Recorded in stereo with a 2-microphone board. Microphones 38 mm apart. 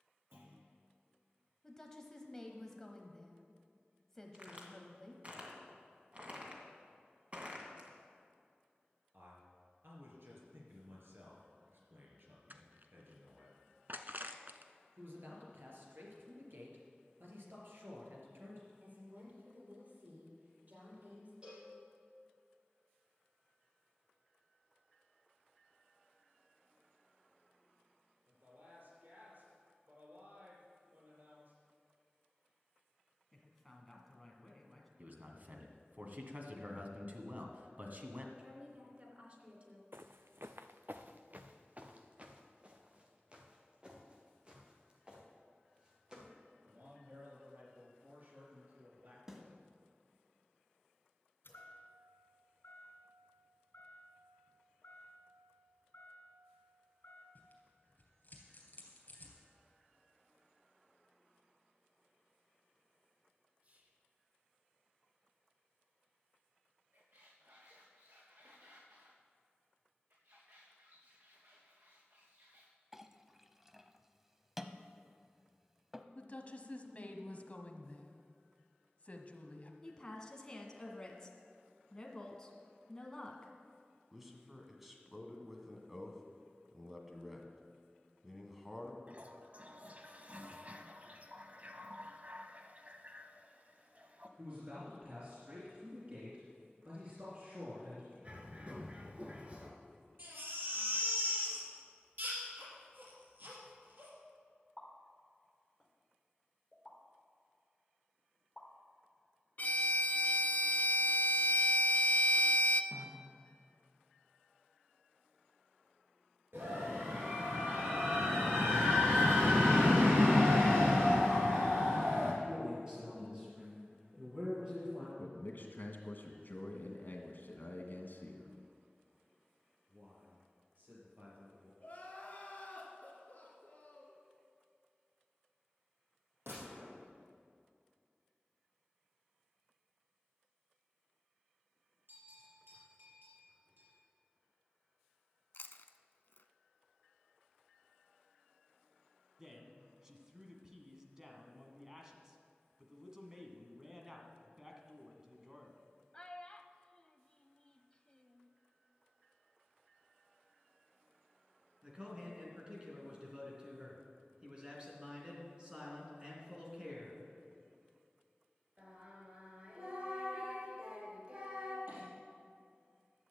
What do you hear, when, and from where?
0.3 s a clunk: 70° right (ahead or behind), 5.5 m
1.6 s a woman speaking: 10° left (ahead or behind), 1.1 m
4.3 s a crack: 40° right (ahead or behind), 2 m
9.1 s a man speaking: 75° right (ahead or behind), 3.5 m
12.5 s crushing: 55° right (ahead or behind), 0.7 m
15.0 s a man speaking: 65° right (ahead or behind), 3.5 m
18.8 s a woman speaking: 60° right (ahead or behind), 5.5 m
21.4 s a cowbell: 25° right (ahead or behind), 4.5 m
28.3 s a woman speaking: 55° right (ahead or behind), 5 m
33.3 s a man speaking: 5° left (ahead or behind), 2.5 m
35.0 s a man speaking: 50° right (ahead or behind), 1.5 m
38.4 s a woman speaking: 40° right (ahead or behind), 3 m
39.9 s footsteps: 65° right (ahead or behind), 0.7 m; by 46.3 s 20° right (ahead or behind), 4.5 m
46.6 s a man speaking: 55° right (ahead or behind), 4 m
49.3 s a snare drum: 15° right (ahead or behind), 1.7 m
51.4 s a chime: 65° left (ahead or behind), 3.5 m
57.4 s tearing paper: 45° left (ahead or behind), 3 m
63.6 s whispering: 45° right (ahead or behind), 3 m
66.9 s a squeak: 70° right (ahead or behind), 3.5 m
72.9 s a clink: 10° right (ahead or behind), 0.7 m
76.2 s a woman speaking: 35° left (ahead or behind), 1.3 m
79.8 s a woman speaking: 15° left (ahead or behind), 2.0 m
84.1 s a man speaking: 5° right (ahead or behind), 2.0 m
89.1 s a toilet flushing: 40° right (ahead or behind), 0.9 m
94.4 s a man speaking: 50° right (ahead or behind), 3 m
98.2 s a bird: 35° right (ahead or behind), 1.8 m
100.2 s a baby crying: 65° right (ahead or behind), 4 m
104.8 s a pop: 15° left (ahead or behind), 4 m
109.6 s a violin: 45° left (ahead or behind), 0.7 m
112.9 s a snare drum: 50° right (ahead or behind), 4 m
116.5 s a scream: 70° right (ahead or behind), 5 m
122.4 s a man speaking: 20° right (ahead or behind), 5 m
125.2 s a man speaking: 55° left (ahead or behind), 1.7 m
129.9 s a man speaking: 55° right (ahead or behind), 5 m
131.8 s crying: 40° left (ahead or behind), 3 m
136.5 s a gunshot: 80° right, 4.5 m
142.1 s a bell: 75° right (ahead or behind), 5.5 m
145.5 s chewing: 65° left (ahead or behind), 0.7 m
149.4 s a man speaking: 15° right (ahead or behind), 1.8 m
156.1 s a child speaking: 20° left (ahead or behind), 0.6 m
161.8 s a man speaking: 25° right (ahead or behind), 3 m
168.8 s singing: 35° right (ahead or behind), 3 m
171.9 s a clink: 60° right (ahead or behind), 3.5 m